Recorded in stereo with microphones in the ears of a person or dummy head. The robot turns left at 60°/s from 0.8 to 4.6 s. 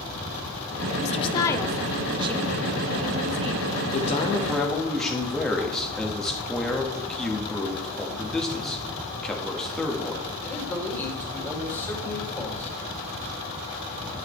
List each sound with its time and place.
1.0 s a woman speaking: 45° left, 0.9 m; by 3.8 s 120° right, 0.9 m
3.9 s a man speaking: 45° left, 1.6 m; by 10.2 s 5° left, 1.6 m
10.4 s a man speaking: 15° left (ahead or behind), 2.5 m